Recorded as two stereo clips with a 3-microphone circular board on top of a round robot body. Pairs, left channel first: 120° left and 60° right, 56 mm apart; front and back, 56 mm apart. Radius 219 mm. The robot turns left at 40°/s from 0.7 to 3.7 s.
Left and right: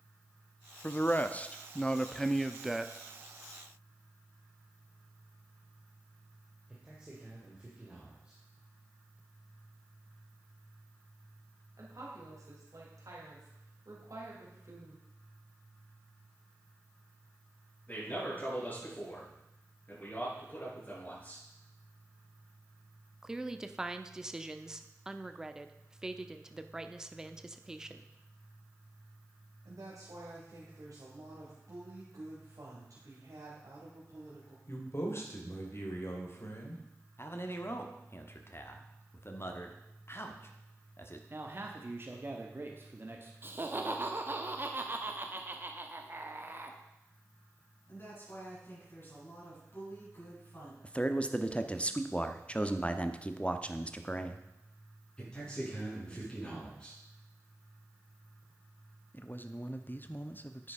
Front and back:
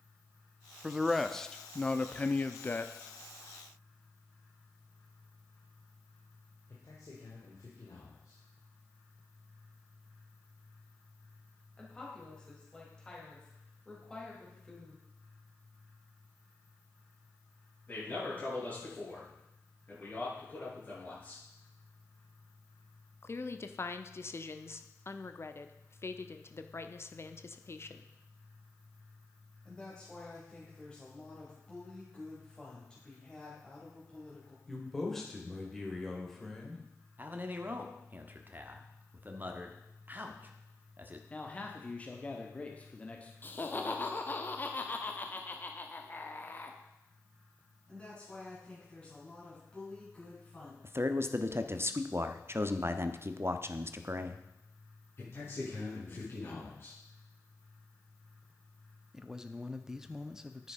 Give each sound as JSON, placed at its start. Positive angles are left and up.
{"t": 0.8, "sound": "a man speaking", "azimuth_deg": 100, "distance_m": 1.0}
{"t": 6.7, "sound": "a man speaking", "azimuth_deg": 10, "distance_m": 2.5}
{"t": 11.8, "sound": "a woman speaking", "azimuth_deg": -75, "distance_m": 3.0}
{"t": 17.9, "sound": "a man speaking", "azimuth_deg": 60, "distance_m": 7.5}
{"t": 23.2, "sound": "a woman speaking", "azimuth_deg": 15, "distance_m": 1.1}
{"t": 29.6, "sound": "a woman speaking", "azimuth_deg": -75, "distance_m": 2.5}
{"t": 34.7, "sound": "a man speaking", "azimuth_deg": 85, "distance_m": 3.0}
{"t": 37.2, "sound": "a man speaking", "azimuth_deg": 135, "distance_m": 1.6}
{"t": 41.3, "sound": "a man speaking", "azimuth_deg": -55, "distance_m": 1.7}
{"t": 43.4, "sound": "laughter", "azimuth_deg": -35, "distance_m": 1.4}
{"t": 47.9, "sound": "a woman speaking", "azimuth_deg": 70, "distance_m": 7.0}
{"t": 50.8, "sound": "a man speaking", "azimuth_deg": 180, "distance_m": 1.1}
{"t": 55.2, "sound": "a man speaking", "azimuth_deg": 45, "distance_m": 7.5}
{"t": 59.1, "sound": "a man speaking", "azimuth_deg": 105, "distance_m": 0.9}